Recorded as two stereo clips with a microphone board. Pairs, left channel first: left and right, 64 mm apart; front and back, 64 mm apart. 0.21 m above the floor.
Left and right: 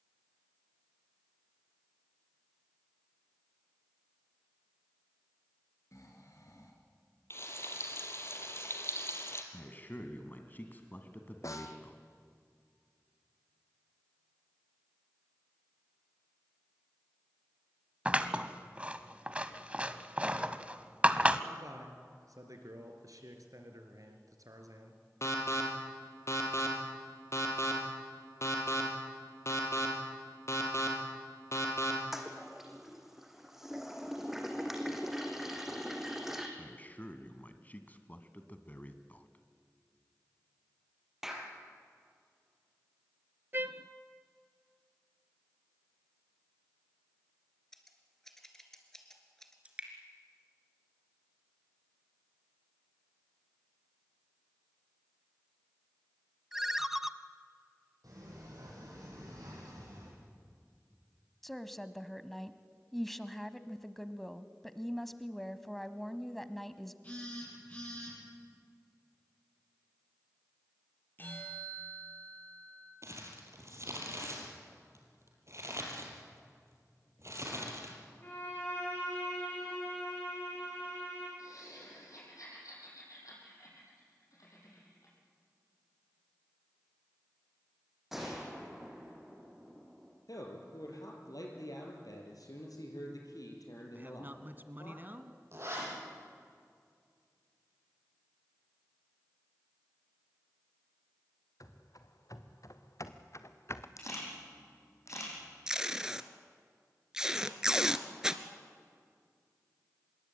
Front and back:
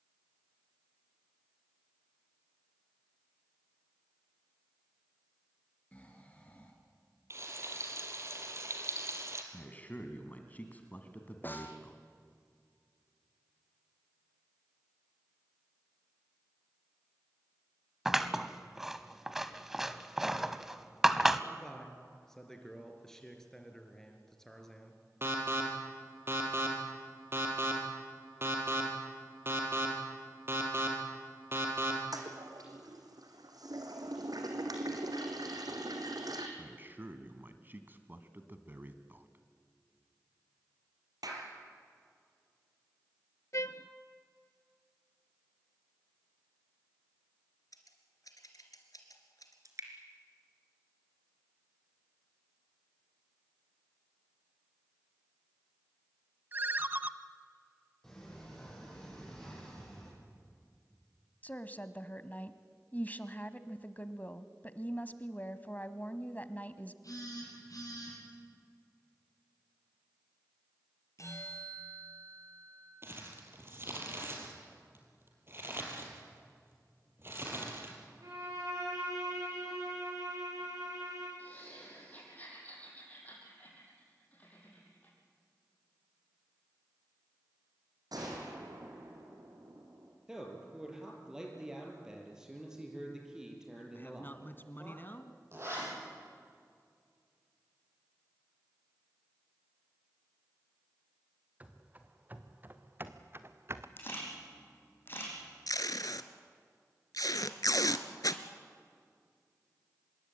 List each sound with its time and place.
5.9 s snoring: 65° left, 3.5 m
7.3 s frying: 135° left, 2.5 m
9.5 s a man speaking: 50° left, 1.9 m
11.4 s a snare drum: 60° left, 1.8 m
18.1 s scissors: 105° right, 1.0 m
21.5 s a man speaking: 80° right, 3.5 m
25.2 s an alarm: 130° left, 3.5 m
32.1 s a toilet flushing: 175° right, 2.5 m
36.6 s a man speaking: 140° left, 1.6 m
41.2 s a clap: 175° right, 3.5 m
43.5 s a trumpet: 35° right, 0.9 m
47.7 s scissors: 10° left, 2.5 m
49.6 s dripping: 160° right, 3 m
56.5 s a ringtone: 170° right, 0.7 m
58.0 s a sliding door: 85° right, 8.5 m
61.4 s a woman speaking: 5° left, 1.0 m
67.0 s a phone buzzing: 25° left, 6.5 m
71.2 s a bell: 35° left, 4 m
73.0 s crumpling: 130° right, 4 m
78.2 s a violin: 150° left, 7.5 m
81.4 s laughter: 65° left, 7 m
88.1 s a gunshot: 175° right, 5 m
90.3 s a man speaking: 100° left, 5.5 m
93.9 s a man speaking: 45° right, 1.4 m
95.5 s a zipper: 135° right, 9 m
101.6 s running footsteps: 115° left, 2.5 m; by 103.9 s 135° left, 1.4 m
104.0 s a camera shutter: 55° left, 6.5 m
105.7 s tape being pulled: 10° right, 1.1 m